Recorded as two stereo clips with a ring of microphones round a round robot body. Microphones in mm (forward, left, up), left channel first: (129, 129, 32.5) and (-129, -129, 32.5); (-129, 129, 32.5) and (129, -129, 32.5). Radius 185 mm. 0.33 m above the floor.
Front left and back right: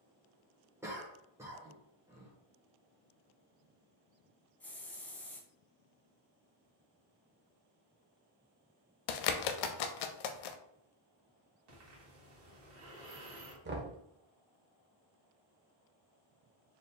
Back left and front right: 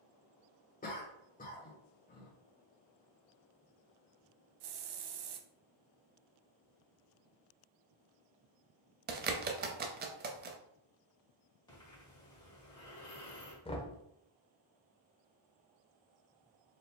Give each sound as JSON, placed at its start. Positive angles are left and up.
{"t": 0.8, "sound": "a cough", "azimuth_deg": 155, "distance_m": 1.1}
{"t": 4.6, "sound": "a hiss", "azimuth_deg": -40, "distance_m": 0.7}
{"t": 9.1, "sound": "a bird", "azimuth_deg": 20, "distance_m": 0.5}
{"t": 11.7, "sound": "breathing", "azimuth_deg": -145, "distance_m": 2.0}
{"t": 13.7, "sound": "knocking", "azimuth_deg": -165, "distance_m": 0.8}